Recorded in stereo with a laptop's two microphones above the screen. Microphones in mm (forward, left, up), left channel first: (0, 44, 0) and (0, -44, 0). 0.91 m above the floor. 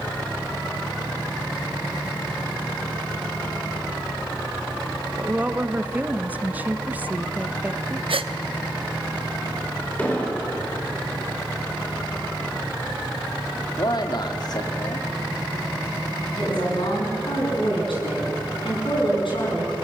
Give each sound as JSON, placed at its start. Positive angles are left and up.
{"t": 5.2, "sound": "a woman speaking", "side_deg": -20, "distance_m": 0.8}
{"t": 8.1, "sound": "a gasp", "side_deg": -85, "distance_m": 0.8}
{"t": 10.0, "sound": "an explosion", "side_deg": 15, "distance_m": 3.0}
{"t": 13.8, "sound": "a man speaking", "side_deg": 50, "distance_m": 2.5}
{"t": 16.4, "sound": "a woman speaking", "side_deg": 70, "distance_m": 9.5}